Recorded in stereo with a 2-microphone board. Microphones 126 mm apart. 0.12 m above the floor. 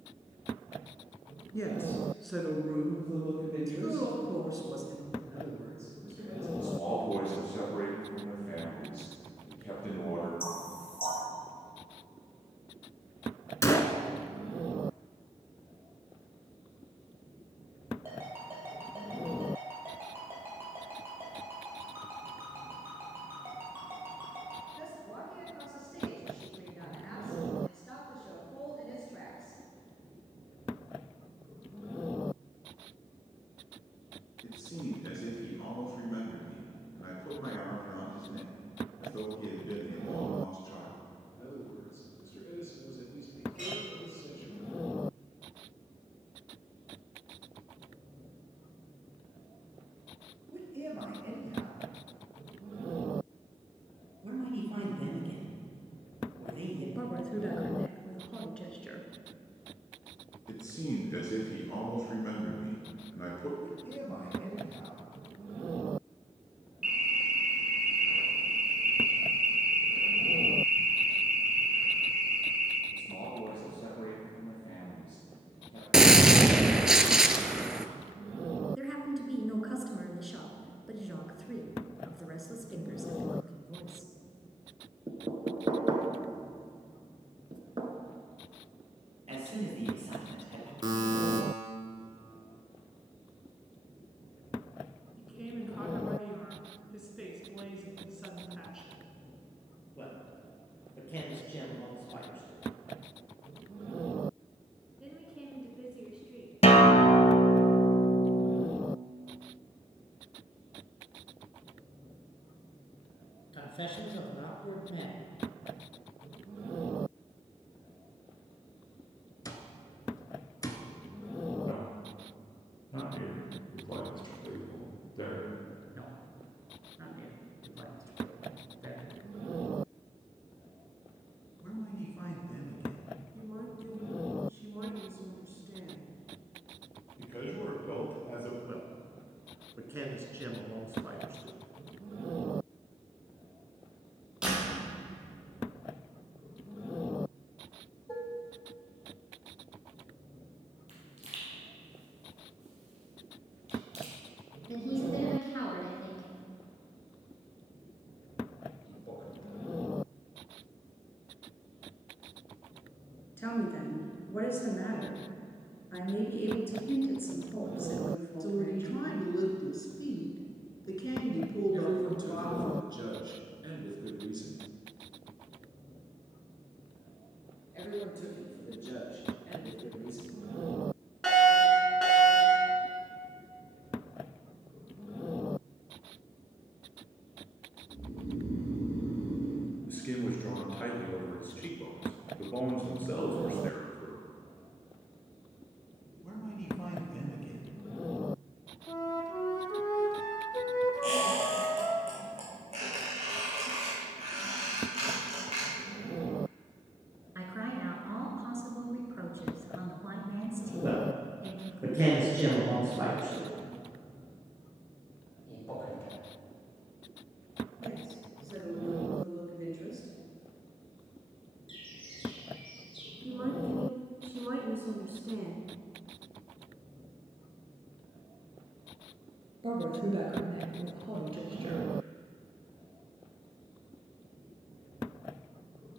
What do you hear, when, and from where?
1.5 s a woman speaking: 25° left (ahead or behind), 1.4 m; by 4.1 s 25° right (ahead or behind), 3.5 m
3.7 s a woman speaking: 30° right (ahead or behind), 1.6 m
5.2 s a man speaking: 20° right (ahead or behind), 1.8 m
6.6 s a man speaking: 10° left (ahead or behind), 2.5 m
10.4 s knocking: 50° left (ahead or behind), 1.6 m
13.6 s a gunshot: 25° left (ahead or behind), 0.7 m
18.1 s a ringtone: 20° right (ahead or behind), 3 m
24.8 s a woman speaking: 5° left (ahead or behind), 2.0 m
34.4 s a man speaking: 30° left (ahead or behind), 1.9 m
41.3 s a man speaking: 20° left (ahead or behind), 3.5 m
43.5 s a clink: 80° right, 4 m
50.5 s a man speaking: 20° right (ahead or behind), 2.5 m
54.2 s a man speaking: 50° right (ahead or behind), 2.5 m
57.0 s a woman speaking: 5° left (ahead or behind), 1.4 m
60.5 s a man speaking: 25° left (ahead or behind), 1.3 m
63.6 s a man speaking: 15° left (ahead or behind), 3 m
66.8 s an alarm: 5° right (ahead or behind), 1.1 m
72.9 s a man speaking: 45° left (ahead or behind), 2.5 m
75.9 s a gunshot: 5° right (ahead or behind), 0.5 m
78.8 s a woman speaking: centre (ahead or behind), 1.3 m
85.1 s knocking: 40° right (ahead or behind), 0.9 m
89.3 s a man speaking: 55° right (ahead or behind), 3 m
90.8 s a buzzer: 35° right (ahead or behind), 1.2 m
95.2 s a woman speaking: 5° right (ahead or behind), 1.4 m
100.0 s a man speaking: 15° left (ahead or behind), 3 m
105.0 s a woman speaking: 10° right (ahead or behind), 1.1 m
106.6 s a guitar: 55° left (ahead or behind), 0.9 m
113.5 s a man speaking: 40° left (ahead or behind), 1.5 m
119.5 s an alarm clock: 30° left (ahead or behind), 0.8 m
121.7 s a man speaking: 35° left (ahead or behind), 2.5 m
125.9 s a man speaking: 25° right (ahead or behind), 1.7 m
131.6 s a man speaking: 20° left (ahead or behind), 2.0 m
133.3 s a woman speaking: 20° right (ahead or behind), 1.9 m
137.2 s a man speaking: 15° left (ahead or behind), 2.5 m
138.7 s a man speaking: 20° right (ahead or behind), 1.2 m
144.4 s a door slam: 5° right (ahead or behind), 3 m
148.1 s dishes clattering: 10° left (ahead or behind), 3 m
150.9 s a pop: 65° right (ahead or behind), 3 m
154.7 s a woman speaking: 25° left (ahead or behind), 1.8 m
158.8 s a man speaking: 40° left (ahead or behind), 2.0 m
163.4 s a woman speaking: 20° left (ahead or behind), 1.9 m
168.4 s a woman speaking: 30° left (ahead or behind), 1.7 m
171.7 s a man speaking: 35° right (ahead or behind), 1.7 m
177.7 s a man speaking: 20° left (ahead or behind), 2.5 m
181.2 s a fire alarm: 5° left (ahead or behind), 2.5 m
187.9 s snoring: 20° right (ahead or behind), 3.5 m
189.9 s a man speaking: 15° left (ahead or behind), 1.9 m
196.2 s a man speaking: 5° left (ahead or behind), 2.5 m
198.9 s a flute: 30° left (ahead or behind), 0.9 m
201.0 s a squeak: 55° right (ahead or behind), 3.5 m
207.3 s a woman speaking: 20° right (ahead or behind), 1.6 m
210.8 s a man speaking: 25° right (ahead or behind), 2 m
215.5 s a man speaking: 20° left (ahead or behind), 4 m
217.8 s a woman speaking: 25° right (ahead or behind), 2.0 m
221.7 s a bird: 45° left (ahead or behind), 2 m
223.2 s a woman speaking: 20° right (ahead or behind), 1.1 m
229.6 s a woman speaking: 45° right (ahead or behind), 1.9 m